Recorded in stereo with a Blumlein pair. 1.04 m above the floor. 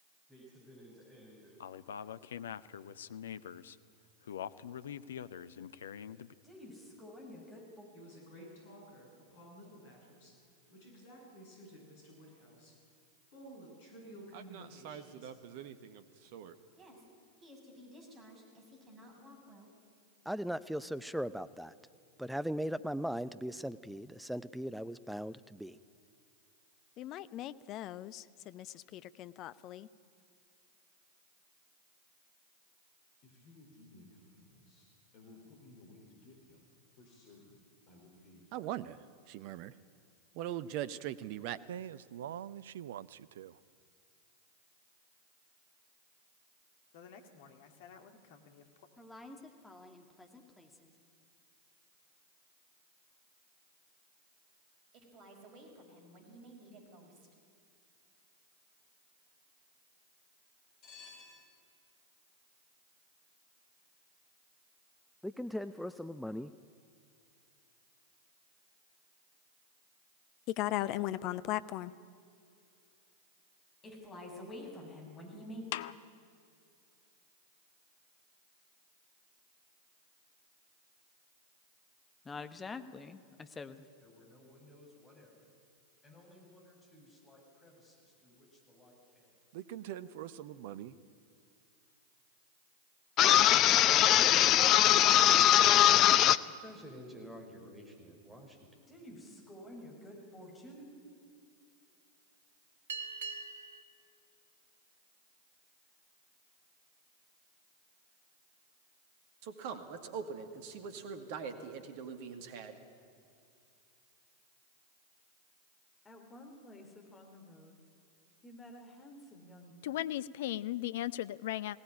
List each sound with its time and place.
0.3 s a man speaking: straight ahead, 5.5 m
1.6 s a man speaking: 65° left, 0.6 m
6.4 s a woman speaking: 5° left, 6.5 m
7.9 s a woman speaking: 50° left, 9.5 m
14.3 s a man speaking: 50° right, 1.0 m
16.8 s a woman speaking: 20° right, 6.5 m
20.2 s a man speaking: straight ahead, 0.6 m
27.0 s a woman speaking: 35° left, 0.6 m
33.2 s a man speaking: 40° left, 4 m
38.5 s a man speaking: 45° right, 0.6 m
41.7 s a man speaking: 60° right, 0.5 m
46.9 s a man speaking: 50° left, 2 m
49.0 s a woman speaking: 10° left, 2.5 m
54.9 s a woman speaking: 35° right, 6 m
60.8 s a bell: 35° left, 6 m
65.2 s a man speaking: 5° left, 0.6 m
70.5 s a woman speaking: 40° left, 0.7 m
73.8 s a woman speaking: 20° left, 7 m
75.7 s a snare drum: 55° left, 0.6 m
82.2 s a woman speaking: 15° left, 1.1 m
84.0 s a man speaking: 15° left, 7.5 m
89.5 s a man speaking: 50° right, 0.8 m
93.2 s a scream: 35° left, 0.7 m
96.5 s a man speaking: 5° right, 5 m
98.9 s a woman speaking: 15° left, 6.5 m
102.9 s a bell: 65° right, 1.5 m
109.4 s a man speaking: 50° right, 2 m
116.0 s a woman speaking: 15° left, 3.5 m
119.8 s a woman speaking: 55° left, 0.5 m